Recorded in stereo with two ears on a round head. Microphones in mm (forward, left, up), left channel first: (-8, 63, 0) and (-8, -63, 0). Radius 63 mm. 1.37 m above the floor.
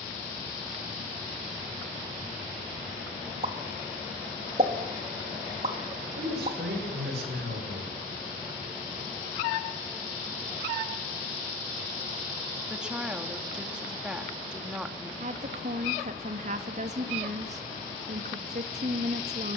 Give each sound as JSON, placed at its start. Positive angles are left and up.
{"t": 3.4, "sound": "a pop", "side_deg": -45, "distance_m": 3.0}
{"t": 6.2, "sound": "a woman speaking", "side_deg": -90, "distance_m": 6.5}
{"t": 12.7, "sound": "a woman speaking", "side_deg": -5, "distance_m": 2.0}
{"t": 15.2, "sound": "a woman speaking", "side_deg": -55, "distance_m": 2.0}